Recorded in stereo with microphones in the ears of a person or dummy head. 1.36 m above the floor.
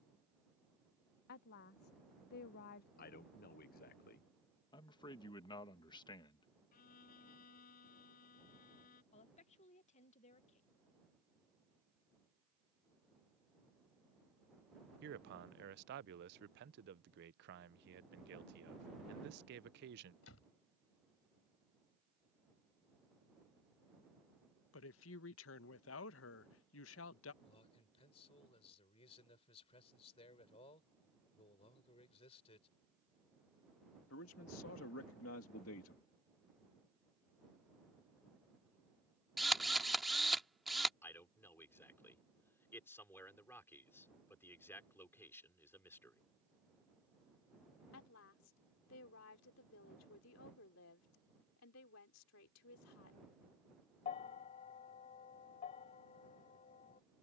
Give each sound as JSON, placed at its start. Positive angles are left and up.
{"t": 1.3, "sound": "a woman speaking", "side_deg": 60}
{"t": 3.0, "sound": "a man speaking", "side_deg": 50}
{"t": 4.7, "sound": "a man speaking", "side_deg": 30}
{"t": 6.7, "sound": "a violin", "side_deg": 55}
{"t": 9.1, "sound": "a woman speaking", "side_deg": 40}
{"t": 15.0, "sound": "a man speaking", "side_deg": -60}
{"t": 20.2, "sound": "a door slam", "side_deg": 80}
{"t": 24.7, "sound": "a woman speaking", "side_deg": 75}
{"t": 27.4, "sound": "a man speaking", "side_deg": 35}
{"t": 34.1, "sound": "a man speaking", "side_deg": 75}
{"t": 39.4, "sound": "a drill", "side_deg": 0}
{"t": 41.0, "sound": "a man speaking", "side_deg": 10}
{"t": 47.9, "sound": "a woman speaking", "side_deg": 80}
{"t": 54.0, "sound": "a bell", "side_deg": 30}